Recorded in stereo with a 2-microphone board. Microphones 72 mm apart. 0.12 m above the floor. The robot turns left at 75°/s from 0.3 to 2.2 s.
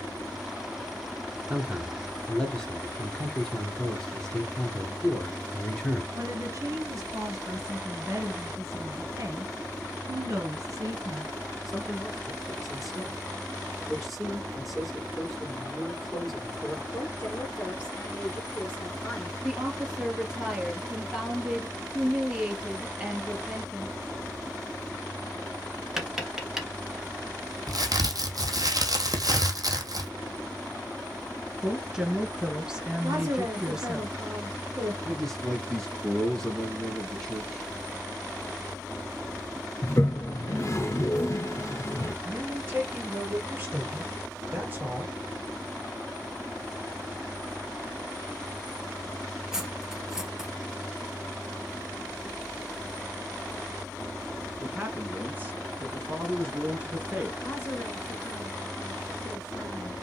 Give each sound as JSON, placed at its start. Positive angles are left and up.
{"t": 1.5, "sound": "a man speaking", "azimuth_deg": -140, "distance_m": 1.6}
{"t": 6.1, "sound": "a woman speaking", "side_deg": -50, "distance_m": 1.7}
{"t": 11.7, "sound": "a man speaking", "side_deg": 0, "distance_m": 2.5}
{"t": 16.9, "sound": "a woman speaking", "side_deg": 20, "distance_m": 1.3}
{"t": 19.4, "sound": "a woman speaking", "side_deg": -10, "distance_m": 2.0}
{"t": 26.0, "sound": "tapping", "side_deg": -5, "distance_m": 1.2}
{"t": 27.7, "sound": "a crack", "side_deg": -60, "distance_m": 1.0}
{"t": 31.6, "sound": "a woman speaking", "side_deg": -10, "distance_m": 1.1}
{"t": 33.0, "sound": "a woman speaking", "side_deg": -40, "distance_m": 1.6}
{"t": 35.0, "sound": "a man speaking", "side_deg": 5, "distance_m": 2.0}
{"t": 39.8, "sound": "a toilet flushing", "side_deg": 40, "distance_m": 0.5}
{"t": 42.2, "sound": "a man speaking", "side_deg": -25, "distance_m": 2.5}
{"t": 49.5, "sound": "cutlery clinking", "side_deg": -5, "distance_m": 1.3}
{"t": 54.6, "sound": "a man speaking", "side_deg": -25, "distance_m": 1.2}
{"t": 57.4, "sound": "a woman speaking", "side_deg": 35, "distance_m": 1.3}